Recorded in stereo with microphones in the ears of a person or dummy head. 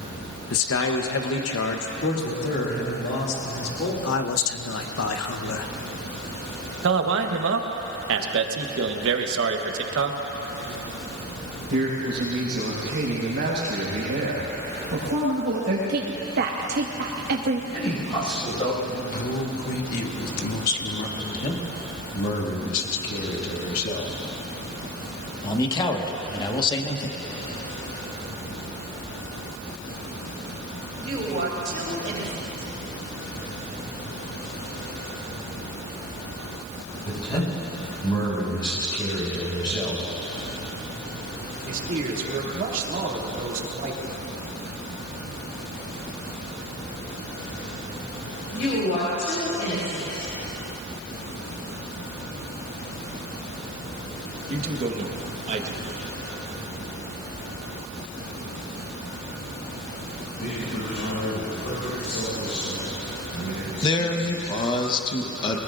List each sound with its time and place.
0.5 s a man speaking: 65° left (ahead or behind), 1.0 m
2.0 s a man speaking: 65° left (ahead or behind), 2.5 m
4.0 s a man speaking: 85° left, 1.0 m
6.8 s a man speaking: 85° right, 1.2 m
11.7 s a man speaking: 55° right (ahead or behind), 5 m
15.9 s a woman speaking: 55° right (ahead or behind), 0.8 m
17.7 s a man speaking: 30° left (ahead or behind), 6 m
19.1 s a man speaking: 55° left (ahead or behind), 2.5 m
21.2 s a man speaking: 55° left (ahead or behind), 2 m
25.4 s a man speaking: 25° left (ahead or behind), 1.6 m
31.0 s a woman speaking: 30° right (ahead or behind), 6 m
37.0 s a man speaking: 20° left (ahead or behind), 6 m
41.6 s a man speaking: 50° right (ahead or behind), 2.5 m
48.5 s a woman speaking: 60° left (ahead or behind), 5 m
54.5 s a man speaking: 40° right (ahead or behind), 1.4 m
60.4 s a man speaking: 65° left (ahead or behind), 6.5 m
63.8 s a man speaking: 25° left (ahead or behind), 1.2 m